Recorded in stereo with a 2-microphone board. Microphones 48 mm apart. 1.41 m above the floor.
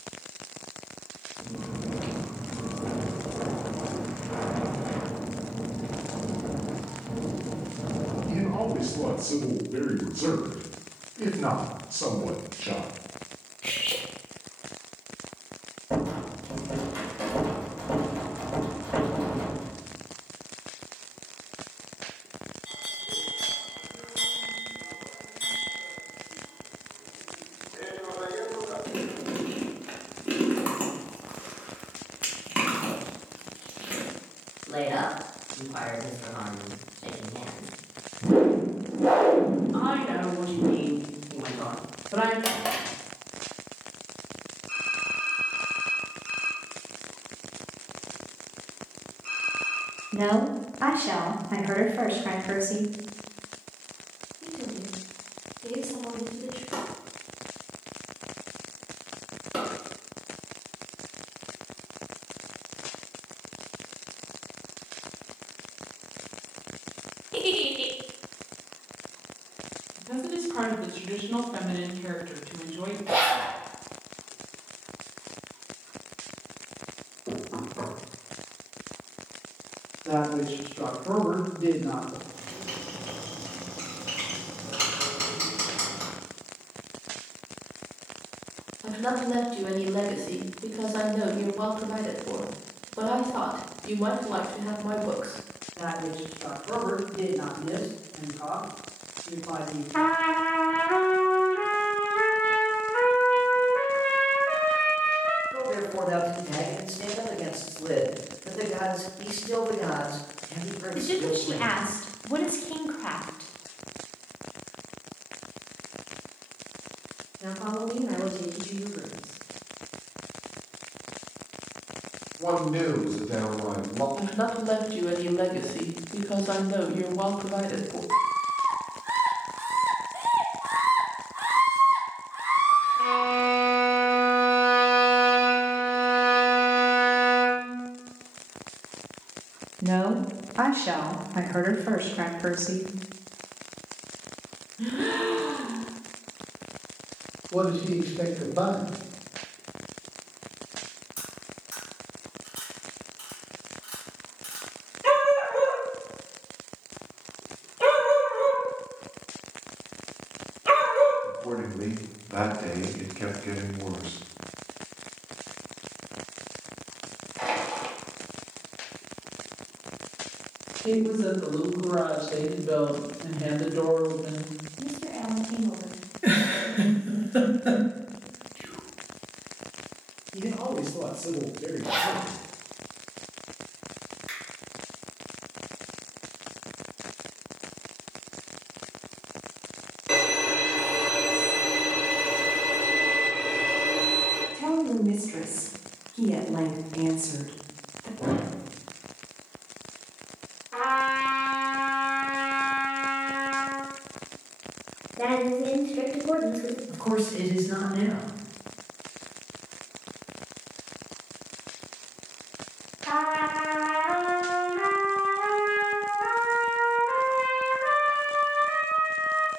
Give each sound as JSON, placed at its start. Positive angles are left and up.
{"t": 1.4, "sound": "snoring", "side_deg": -5, "distance_m": 0.6}
{"t": 8.2, "sound": "a man speaking", "side_deg": -70, "distance_m": 1.4}
{"t": 13.6, "sound": "cutlery clinking", "side_deg": 15, "distance_m": 0.6}
{"t": 15.9, "sound": "a rattle", "side_deg": -55, "distance_m": 1.9}
{"t": 22.6, "sound": "a bell", "side_deg": -55, "distance_m": 1.7}
{"t": 28.9, "sound": "chewing", "side_deg": -35, "distance_m": 0.6}
{"t": 34.7, "sound": "a woman speaking", "side_deg": -85, "distance_m": 1.8}
{"t": 38.2, "sound": "a whoosh", "side_deg": -55, "distance_m": 1.5}
{"t": 39.7, "sound": "a woman speaking", "side_deg": -90, "distance_m": 1.6}
{"t": 42.4, "sound": "a drawer", "side_deg": 0, "distance_m": 0.6}
{"t": 44.7, "sound": "typing on a keyboard", "side_deg": -10, "distance_m": 1.1}
{"t": 50.1, "sound": "a woman speaking", "side_deg": -45, "distance_m": 0.6}
{"t": 54.4, "sound": "a woman speaking", "side_deg": -80, "distance_m": 1.7}
{"t": 56.7, "sound": "chopping", "side_deg": -20, "distance_m": 1.5}
{"t": 67.3, "sound": "a giggle", "side_deg": -15, "distance_m": 0.5}
{"t": 70.0, "sound": "a woman speaking", "side_deg": -45, "distance_m": 1.2}
{"t": 73.1, "sound": "a zipper", "side_deg": -50, "distance_m": 1.2}
{"t": 77.3, "sound": "knocking", "side_deg": -60, "distance_m": 1.3}
{"t": 80.0, "sound": "a man speaking", "side_deg": -65, "distance_m": 1.4}
{"t": 82.1, "sound": "writing", "side_deg": -75, "distance_m": 1.7}
{"t": 88.8, "sound": "a woman speaking", "side_deg": -35, "distance_m": 1.0}
{"t": 95.8, "sound": "a man speaking", "side_deg": -65, "distance_m": 1.9}
{"t": 99.9, "sound": "a trumpet", "side_deg": 20, "distance_m": 0.5}
{"t": 105.5, "sound": "a man speaking", "side_deg": -80, "distance_m": 1.3}
{"t": 111.0, "sound": "a woman speaking", "side_deg": 30, "distance_m": 0.5}
{"t": 117.4, "sound": "a woman speaking", "side_deg": -80, "distance_m": 1.8}
{"t": 122.4, "sound": "a man speaking", "side_deg": -65, "distance_m": 2.0}
{"t": 124.2, "sound": "a woman speaking", "side_deg": 35, "distance_m": 0.5}
{"t": 128.1, "sound": "a scream", "side_deg": -55, "distance_m": 0.7}
{"t": 133.0, "sound": "a violin", "side_deg": -65, "distance_m": 0.9}
{"t": 139.8, "sound": "a woman speaking", "side_deg": -60, "distance_m": 0.5}
{"t": 144.8, "sound": "a gasp", "side_deg": -40, "distance_m": 1.0}
{"t": 147.5, "sound": "a man speaking", "side_deg": -55, "distance_m": 1.5}
{"t": 151.2, "sound": "cutlery clinking", "side_deg": -40, "distance_m": 1.6}
{"t": 155.0, "sound": "a dog barking", "side_deg": -50, "distance_m": 2.0}
{"t": 161.2, "sound": "a man speaking", "side_deg": -50, "distance_m": 0.7}
{"t": 167.4, "sound": "crushing", "side_deg": -15, "distance_m": 0.8}
{"t": 170.8, "sound": "a woman speaking", "side_deg": -65, "distance_m": 1.6}
{"t": 174.8, "sound": "a woman speaking", "side_deg": -75, "distance_m": 0.8}
{"t": 176.2, "sound": "a giggle", "side_deg": -40, "distance_m": 0.6}
{"t": 178.6, "sound": "whispering", "side_deg": -25, "distance_m": 0.7}
{"t": 180.3, "sound": "a man speaking", "side_deg": -5, "distance_m": 0.6}
{"t": 181.8, "sound": "a zipper", "side_deg": -10, "distance_m": 0.6}
{"t": 184.3, "sound": "a finger snap", "side_deg": -25, "distance_m": 1.3}
{"t": 190.1, "sound": "a violin", "side_deg": -15, "distance_m": 1.1}
{"t": 194.5, "sound": "a woman speaking", "side_deg": -50, "distance_m": 1.5}
{"t": 198.2, "sound": "a thud", "side_deg": -40, "distance_m": 1.9}
{"t": 200.7, "sound": "a trumpet", "side_deg": -30, "distance_m": 1.2}
{"t": 205.2, "sound": "a woman speaking", "side_deg": -30, "distance_m": 1.8}
{"t": 206.9, "sound": "a man speaking", "side_deg": -50, "distance_m": 1.8}
{"t": 213.1, "sound": "a trumpet", "side_deg": -15, "distance_m": 0.9}